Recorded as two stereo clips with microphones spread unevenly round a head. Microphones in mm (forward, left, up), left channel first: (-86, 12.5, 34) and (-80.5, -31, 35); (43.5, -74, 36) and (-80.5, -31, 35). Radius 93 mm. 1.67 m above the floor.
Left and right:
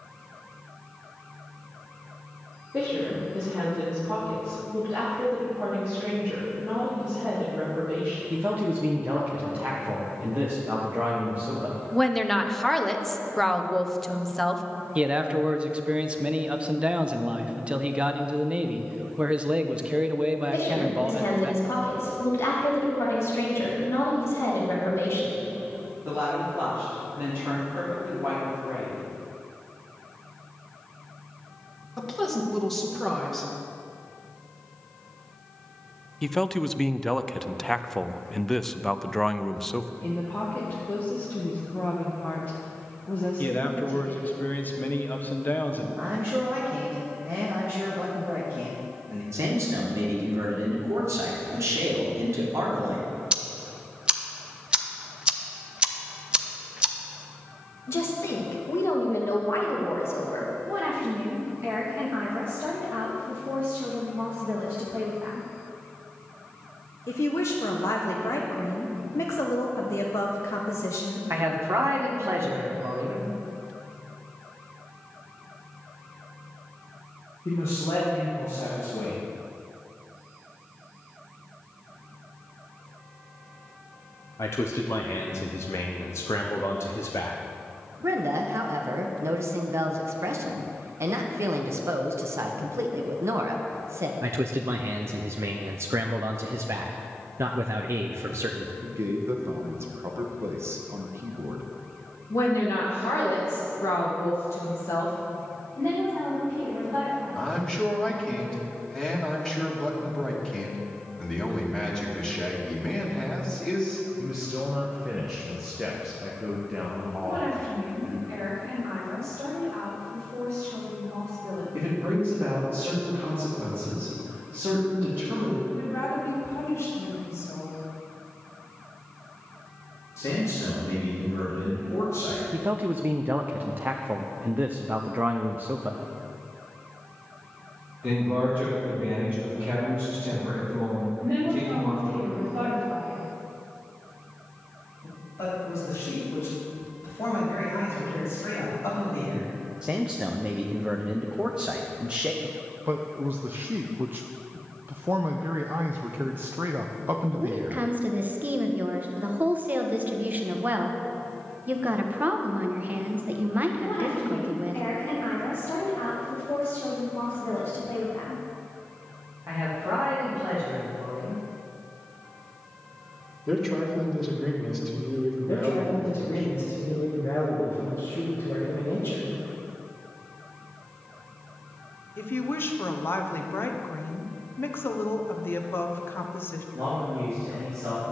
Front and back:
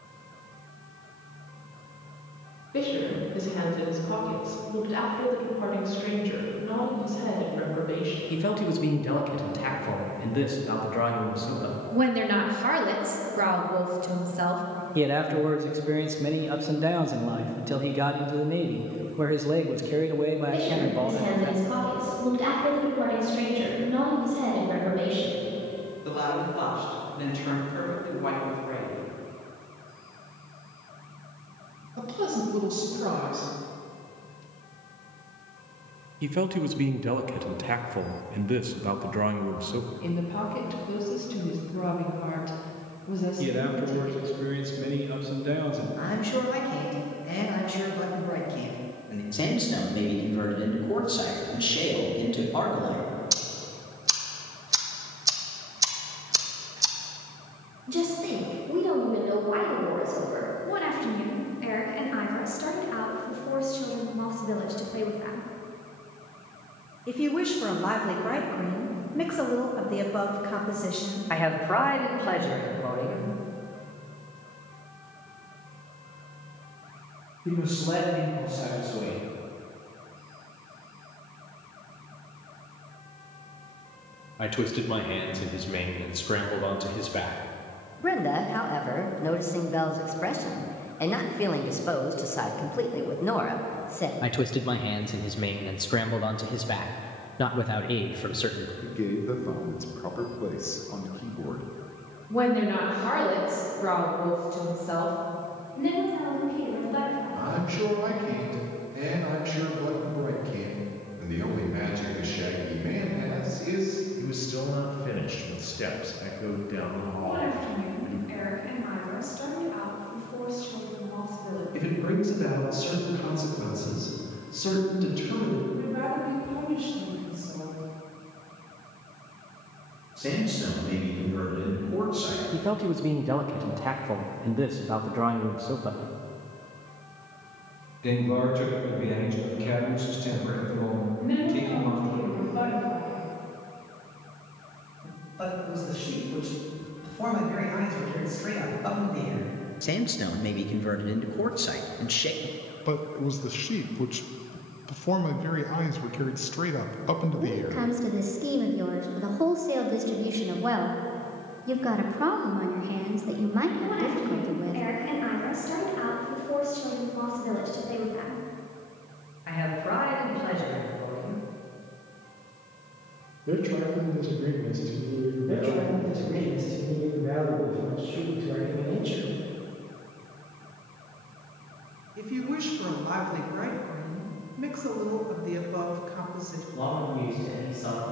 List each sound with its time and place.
2.7 s a woman speaking: straight ahead, 3.5 m
8.3 s a man speaking: 10° right, 1.5 m
11.9 s a woman speaking: straight behind, 1.2 m
14.9 s a man speaking: 135° right, 0.8 m
20.5 s a woman speaking: 105° left, 3 m
26.1 s a woman speaking: 10° right, 4 m
32.0 s a woman speaking: 175° right, 1.6 m
36.2 s a man speaking: straight behind, 0.6 m
40.0 s a woman speaking: 25° left, 1.6 m
43.4 s a man speaking: 140° left, 1.3 m
46.0 s a man speaking: 10° right, 1.9 m
49.3 s a man speaking: 75° right, 2 m
53.3 s ticking: 140° right, 0.6 m
57.9 s a woman speaking: 110° left, 2 m
60.6 s a woman speaking: 10° right, 1.9 m
67.1 s a woman speaking: 65° left, 1.1 m
71.3 s a man speaking: 95° right, 1.8 m
77.5 s a man speaking: 50° left, 1.7 m
84.4 s a man speaking: 40° left, 0.8 m
88.0 s a woman speaking: 95° right, 1.3 m
94.2 s a man speaking: 75° right, 0.5 m
98.8 s a man speaking: 90° right, 1.3 m
102.3 s a woman speaking: 55° left, 1.9 m
105.8 s a woman speaking: 20° right, 4 m
107.3 s a man speaking: 175° left, 1.9 m
114.2 s a man speaking: 5° left, 1.1 m
117.2 s a woman speaking: 40° right, 4 m
121.7 s a man speaking: 10° right, 3 m
125.7 s a woman speaking: 100° left, 4 m
130.2 s a man speaking: 75° left, 3 m
132.5 s a man speaking: 130° right, 0.7 m
138.0 s a man speaking: 10° right, 3 m
141.2 s a woman speaking: 35° right, 4.5 m
145.0 s a man speaking: 65° left, 3.5 m
149.8 s a man speaking: straight ahead, 0.7 m
152.4 s a man speaking: 30° right, 0.5 m
157.3 s a woman speaking: 130° right, 1.4 m
163.8 s a woman speaking: 35° left, 2 m
169.5 s a man speaking: 20° right, 3 m
173.5 s a man speaking: 170° right, 2 m
175.5 s a man speaking: 80° left, 2.5 m
182.2 s a woman speaking: 130° left, 1.2 m
186.7 s a man speaking: 40° right, 3 m